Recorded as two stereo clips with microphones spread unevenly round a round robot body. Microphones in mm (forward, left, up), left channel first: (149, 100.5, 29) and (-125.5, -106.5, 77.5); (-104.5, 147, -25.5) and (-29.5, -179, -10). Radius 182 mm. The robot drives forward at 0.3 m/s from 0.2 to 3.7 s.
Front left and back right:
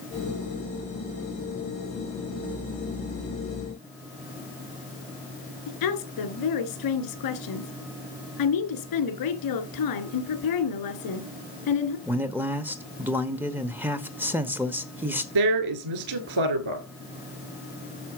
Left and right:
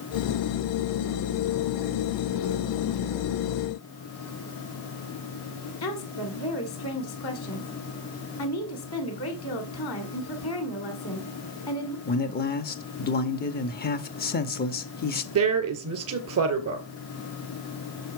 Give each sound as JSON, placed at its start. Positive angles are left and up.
{"t": 5.7, "sound": "a woman speaking", "azimuth_deg": 50, "distance_m": 2.0}
{"t": 12.1, "sound": "a man speaking", "azimuth_deg": 125, "distance_m": 0.8}
{"t": 15.3, "sound": "a woman speaking", "azimuth_deg": -120, "distance_m": 2.5}